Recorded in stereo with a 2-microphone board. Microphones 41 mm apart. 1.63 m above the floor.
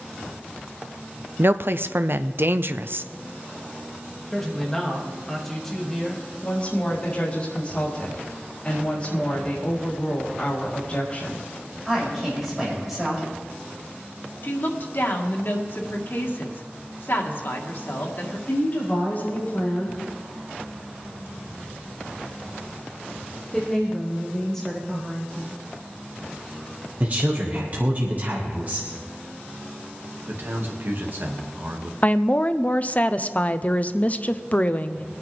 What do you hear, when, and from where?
1.4 s a woman speaking: 60° right (ahead or behind), 0.5 m
4.3 s a man speaking: 10° left (ahead or behind), 2.5 m
6.4 s a woman speaking: 30° left (ahead or behind), 3.5 m
11.9 s a man speaking: 5° right (ahead or behind), 7 m
14.4 s a woman speaking: 60° left (ahead or behind), 1.9 m
18.5 s a woman speaking: 40° left (ahead or behind), 5.5 m
23.5 s a woman speaking: 15° left (ahead or behind), 1.6 m
27.0 s a woman speaking: 40° right (ahead or behind), 1.7 m
30.3 s a man speaking: 55° right (ahead or behind), 2.0 m
32.0 s a woman speaking: 35° left (ahead or behind), 0.6 m